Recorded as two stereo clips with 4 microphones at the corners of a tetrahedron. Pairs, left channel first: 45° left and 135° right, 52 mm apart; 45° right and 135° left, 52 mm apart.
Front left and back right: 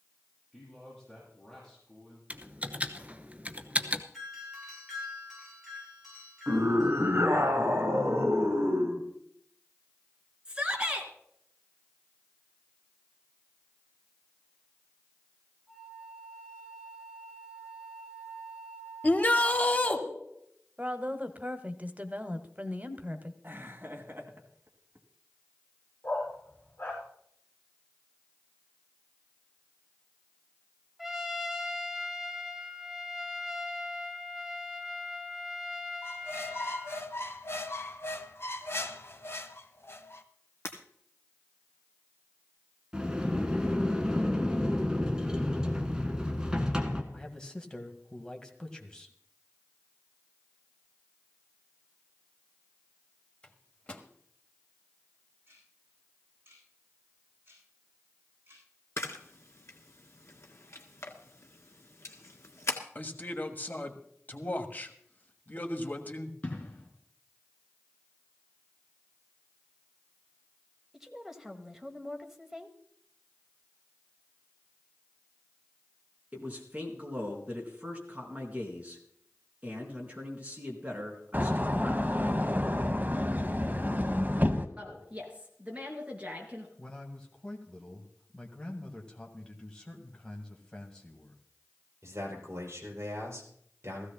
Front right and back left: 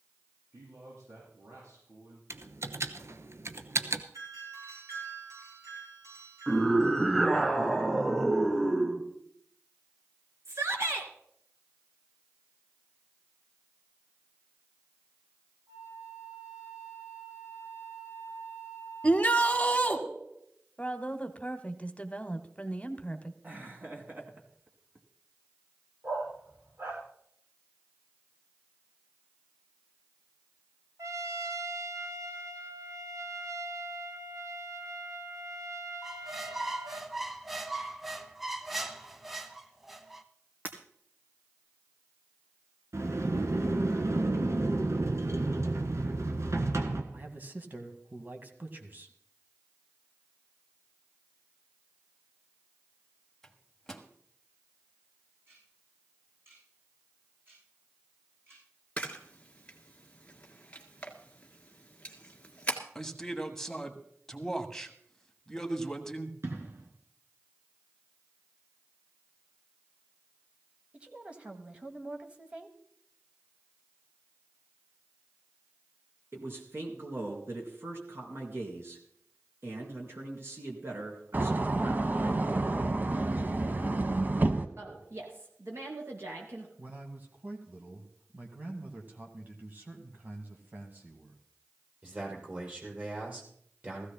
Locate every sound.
0.5 s a man speaking: 125° left, 9 m
2.3 s typing on a keyboard: 160° left, 0.9 m
4.1 s a doorbell: 135° left, 9 m
6.5 s a scream: 145° right, 2.5 m
10.4 s a shout: 155° left, 3.5 m
15.7 s a flute: 125° left, 8.5 m
19.0 s a shout: 5° left, 1.4 m
20.8 s a woman speaking: 90° right, 1.1 m
23.4 s laughter: straight behind, 2 m
26.0 s a dog barking: 95° left, 6.5 m
31.0 s a trumpet: 140° left, 1.0 m
36.0 s a squeak: 50° left, 0.9 m
40.6 s breaking glass: 80° left, 2 m
42.9 s a sliding door: 150° left, 1.5 m
47.1 s a man speaking: 110° left, 1.7 m
53.4 s a microwave: 20° left, 1.3 m
55.5 s ticking: 175° left, 9.5 m
59.0 s a camera shutter: 20° left, 1.7 m
63.0 s a man speaking: 25° left, 1.3 m
66.4 s an explosion: 105° left, 3 m
70.9 s a woman speaking: 145° left, 1.6 m
76.3 s a man speaking: 165° left, 4 m
81.3 s a door slam: 175° left, 1.0 m
84.8 s a woman speaking: 160° left, 4.5 m
86.8 s a man speaking: 110° left, 1.9 m
92.0 s a man speaking: 170° right, 5.5 m